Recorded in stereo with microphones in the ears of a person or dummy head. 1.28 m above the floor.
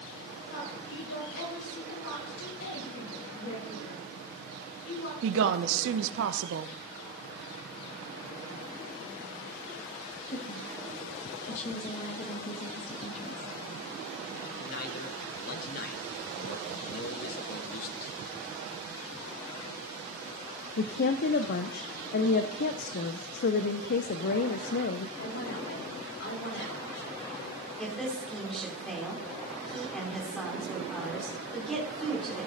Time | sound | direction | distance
0.5 | a woman speaking | 80° left | 6.5 m
5.2 | a woman speaking | 70° right (ahead or behind) | 0.9 m
10.3 | a woman speaking | 40° left (ahead or behind) | 1.3 m
14.4 | a man speaking | 55° left (ahead or behind) | 1.1 m
20.8 | a woman speaking | 50° left (ahead or behind) | 0.5 m
25.2 | a woman speaking | 75° left (ahead or behind) | 7 m
27.8 | a woman speaking | centre (ahead or behind) | 3 m